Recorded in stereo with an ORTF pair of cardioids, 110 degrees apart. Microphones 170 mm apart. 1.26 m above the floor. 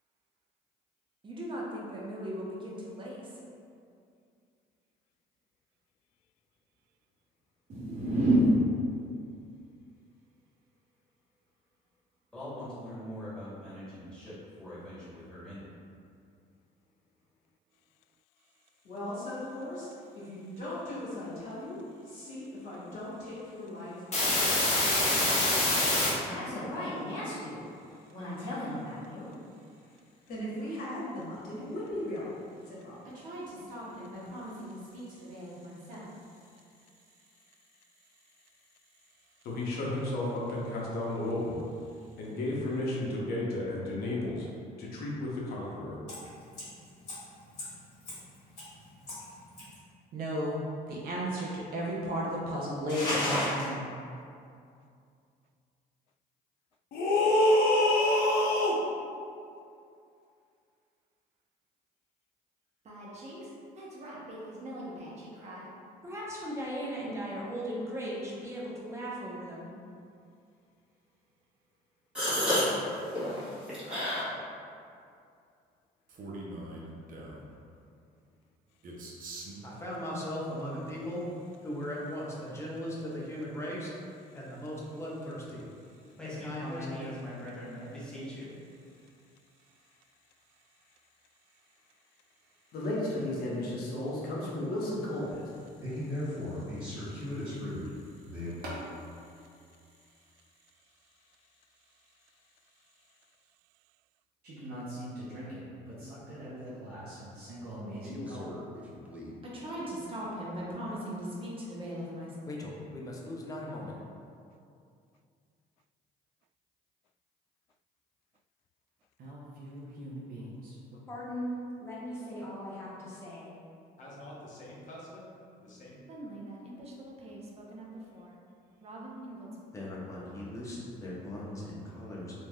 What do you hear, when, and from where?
1.2 s a woman speaking: 30° right, 0.6 m
7.7 s a whoosh: 40° right, 1.0 m
12.3 s a man speaking: 5° left, 1.6 m
18.9 s a woman speaking: 55° left, 1.5 m
24.1 s a hiss: 40° left, 0.9 m
26.2 s a woman speaking: 30° left, 1.0 m
30.3 s a woman speaking: 60° left, 1.1 m
33.0 s a woman speaking: 55° right, 1.0 m
39.5 s a man speaking: 70° left, 0.7 m
46.1 s dripping: 45° left, 1.5 m
50.1 s a woman speaking: 60° right, 0.5 m
52.9 s crumpling: 25° left, 1.2 m
56.9 s a scream: 65° left, 0.8 m
62.9 s a woman speaking: 40° right, 0.8 m
66.0 s a woman speaking: 15° right, 0.7 m
72.2 s a gasp: 5° right, 1.2 m
76.1 s a man speaking: 55° right, 0.7 m
79.6 s a man speaking: 15° left, 0.6 m
86.2 s a man speaking: 5° left, 0.9 m
92.7 s a man speaking: 70° left, 0.8 m
95.8 s a man speaking: 25° right, 1.8 m
98.6 s tapping: 60° right, 0.7 m
104.4 s a man speaking: 60° right, 0.8 m
108.0 s a man speaking: 10° right, 0.5 m
109.4 s a woman speaking: 35° right, 0.8 m
112.5 s a man speaking: 20° left, 0.5 m
119.2 s a man speaking: 60° right, 0.5 m
121.1 s a woman speaking: 15° left, 1.0 m
124.0 s a man speaking: 50° left, 0.8 m
126.1 s a woman speaking: 40° right, 0.5 m
129.7 s a man speaking: 20° left, 0.8 m